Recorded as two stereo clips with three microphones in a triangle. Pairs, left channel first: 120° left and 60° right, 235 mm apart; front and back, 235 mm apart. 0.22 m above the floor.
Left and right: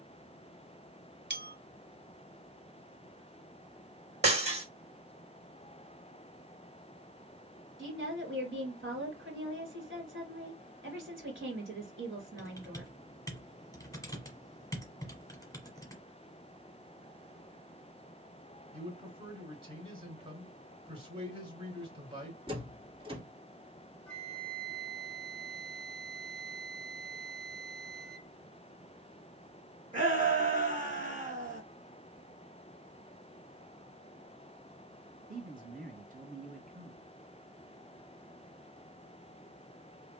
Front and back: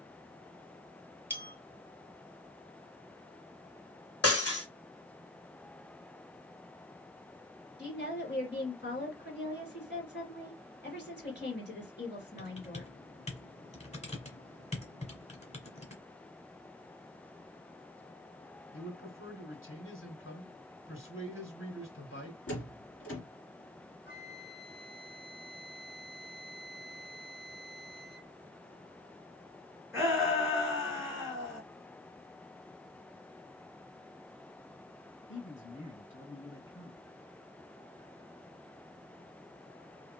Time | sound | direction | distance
1.3 | a bell | 100° right | 1.1 m
4.2 | breaking glass | straight ahead | 2.5 m
7.8 | a woman speaking | 30° right | 2.0 m
12.4 | typing on a keyboard | 50° left | 1.3 m
18.7 | a man speaking | 5° left | 3 m
22.5 | a door slam | 5° left | 2.5 m
24.1 | a flute | 35° left | 2.5 m
29.9 | a shout | 95° right | 1.8 m
35.3 | a man speaking | 10° right | 2.5 m